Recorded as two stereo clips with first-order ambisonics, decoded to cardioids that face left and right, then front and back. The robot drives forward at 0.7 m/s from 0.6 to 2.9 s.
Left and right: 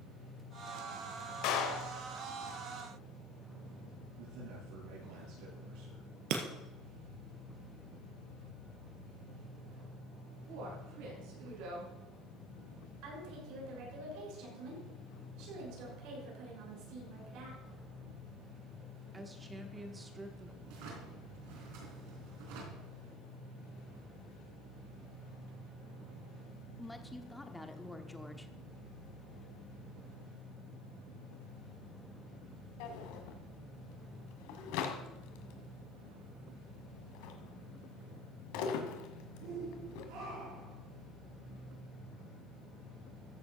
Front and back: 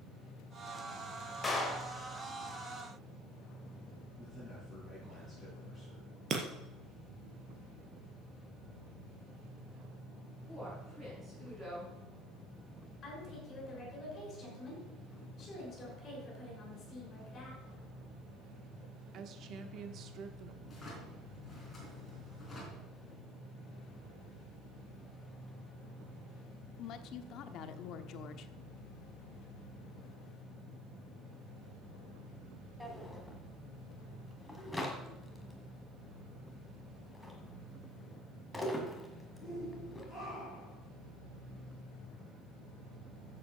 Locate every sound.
1.4 s a clap: 75° left, 2 m; by 1.9 s 80° left, 2.0 m
4.2 s a man speaking: 80° right, 6.5 m
6.3 s breaking glass: 125° right, 2 m
10.5 s a woman speaking: 105° right, 5.5 m
13.0 s a woman speaking: 65° right, 6.5 m
19.1 s a woman speaking: 160° right, 1.0 m
20.6 s a drawer: 75° right, 4 m
26.8 s a woman speaking: 5° left, 0.9 m
32.8 s a drawer: 85° left, 1.8 m
39.4 s a shout: 80° right, 7.5 m